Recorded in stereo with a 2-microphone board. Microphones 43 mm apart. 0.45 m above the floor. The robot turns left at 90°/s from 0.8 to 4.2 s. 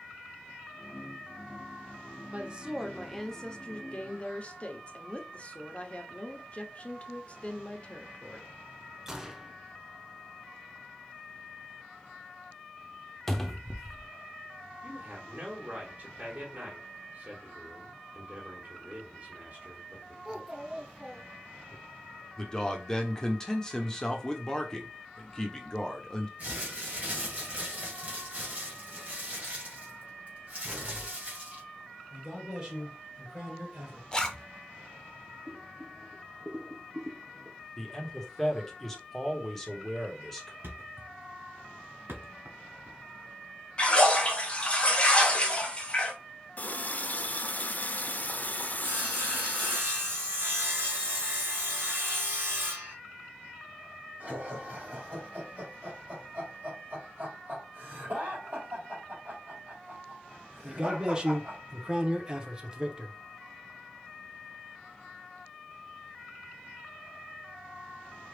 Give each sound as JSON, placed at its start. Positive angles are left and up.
{"t": 2.3, "sound": "a woman speaking", "azimuth_deg": -115, "distance_m": 0.8}
{"t": 9.1, "sound": "a gunshot", "side_deg": -10, "distance_m": 0.7}
{"t": 13.3, "sound": "a cupboard door", "side_deg": 10, "distance_m": 0.6}
{"t": 14.8, "sound": "a man speaking", "side_deg": -40, "distance_m": 1.7}
{"t": 20.2, "sound": "a child speaking", "side_deg": -5, "distance_m": 0.8}
{"t": 22.4, "sound": "a man speaking", "side_deg": 20, "distance_m": 0.9}
{"t": 26.4, "sound": "crumpling", "side_deg": -35, "distance_m": 2.5}
{"t": 30.6, "sound": "keys jangling", "side_deg": -15, "distance_m": 2.5}
{"t": 32.1, "sound": "a man speaking", "side_deg": -20, "distance_m": 3.0}
{"t": 34.1, "sound": "a zipper", "side_deg": 20, "distance_m": 0.9}
{"t": 35.5, "sound": "boiling", "side_deg": -20, "distance_m": 1.7}
{"t": 37.8, "sound": "a man speaking", "side_deg": 10, "distance_m": 1.1}
{"t": 40.6, "sound": "a thud", "side_deg": -65, "distance_m": 1.8}
{"t": 43.8, "sound": "a splash", "side_deg": 30, "distance_m": 1.3}
{"t": 46.6, "sound": "a running tap", "side_deg": 45, "distance_m": 0.6}
{"t": 48.8, "sound": "sawing", "side_deg": -50, "distance_m": 3.0}
{"t": 54.2, "sound": "laughter", "side_deg": -45, "distance_m": 2.5}
{"t": 60.6, "sound": "a man speaking", "side_deg": -20, "distance_m": 0.9}